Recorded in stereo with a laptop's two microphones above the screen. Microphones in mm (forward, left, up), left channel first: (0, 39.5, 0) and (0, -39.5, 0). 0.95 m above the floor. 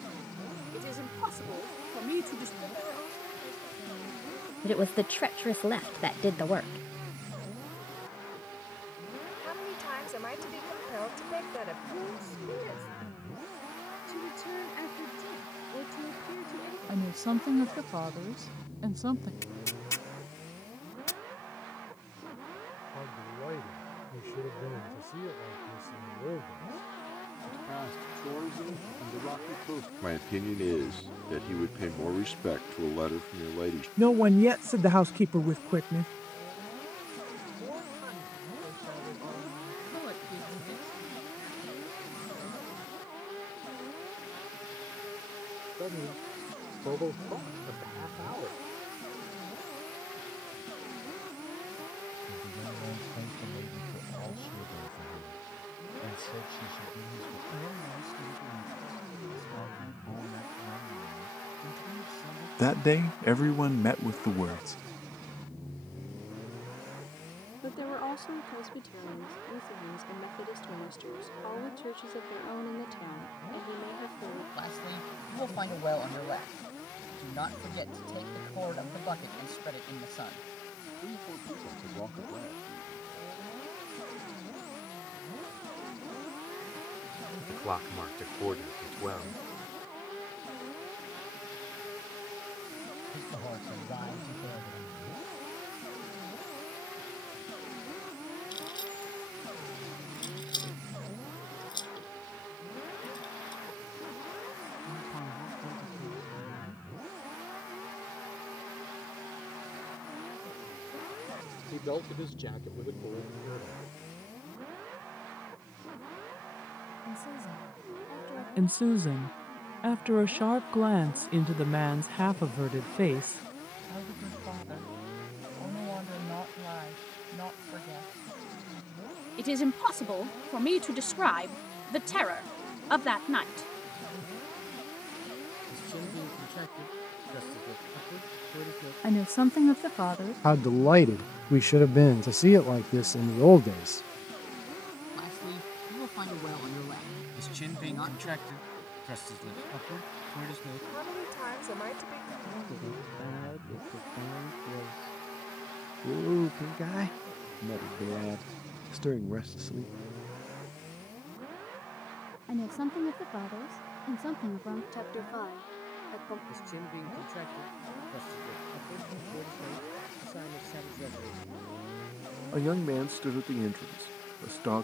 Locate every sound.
0.7 s a woman speaking: 35° right (ahead or behind); by 2.5 s 30° right (ahead or behind)
2.6 s a woman speaking: 35° left (ahead or behind)
4.6 s a woman speaking: 20° left (ahead or behind)
9.4 s a woman speaking: 10° left (ahead or behind)
11.9 s a woman speaking: 40° left (ahead or behind)
16.9 s a woman speaking: 50° right (ahead or behind)
19.4 s tearing paper: 40° left (ahead or behind)
22.9 s a man speaking: 35° left (ahead or behind)
27.5 s a man speaking: 15° left (ahead or behind)
30.0 s a man speaking: 10° left (ahead or behind)
34.0 s a woman speaking: 30° right (ahead or behind)
37.5 s a woman speaking: 50° right (ahead or behind)
39.9 s a woman speaking: 60° left (ahead or behind)
45.8 s a man speaking: 50° right (ahead or behind)
52.3 s a man speaking: 85° left
57.5 s a man speaking: 50° left (ahead or behind)
62.6 s a man speaking: 40° left (ahead or behind)
67.6 s a woman speaking: 80° left
74.5 s a man speaking: 60° left (ahead or behind)
81.0 s a man speaking: 40° left (ahead or behind)
87.5 s a man speaking: 5° left (ahead or behind)
93.1 s a man speaking: 70° left (ahead or behind)
98.5 s keys jangling: 65° left (ahead or behind)
104.8 s a man speaking: 45° left (ahead or behind)
111.7 s a man speaking: 70° left (ahead or behind)
117.0 s a woman speaking: 35° left (ahead or behind)
118.6 s a woman speaking: 20° right (ahead or behind)
123.9 s a woman speaking: 15° right (ahead or behind)
129.4 s a woman speaking: 10° left (ahead or behind)
135.7 s a man speaking: 70° left (ahead or behind)
139.0 s a woman speaking: 30° left (ahead or behind)
140.4 s a man speaking: 40° left (ahead or behind)
145.2 s a man speaking: 65° left (ahead or behind)
147.4 s a man speaking: 5° left (ahead or behind)
150.9 s a woman speaking: 30° left (ahead or behind)
152.4 s a man speaking: 75° left (ahead or behind)
156.0 s a man speaking: 10° right (ahead or behind)
162.5 s a woman speaking: centre (ahead or behind)
164.9 s a woman speaking: 55° left (ahead or behind)
166.5 s a man speaking: 40° left (ahead or behind)
172.5 s a man speaking: 25° right (ahead or behind)